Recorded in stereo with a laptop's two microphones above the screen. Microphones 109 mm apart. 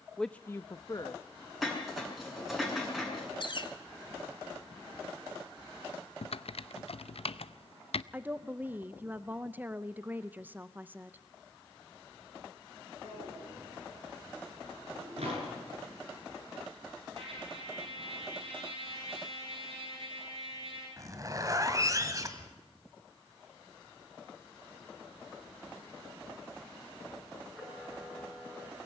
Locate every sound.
0.2 s a man speaking: 5° left (ahead or behind), 0.5 m; by 1.2 s 45° left (ahead or behind), 0.9 m
1.6 s dishes clattering: 5° right (ahead or behind), 7 m
3.4 s a bird: 50° left (ahead or behind), 1.8 m
6.2 s typing on a keyboard: 70° left (ahead or behind), 0.6 m
8.1 s a woman speaking: 20° right (ahead or behind), 0.5 m
13.0 s a drawer: 80° right, 8 m
17.1 s a trumpet: 60° right (ahead or behind), 7.5 m
21.0 s a zipper: 35° right (ahead or behind), 2 m
27.5 s a camera shutter: 20° right (ahead or behind), 4 m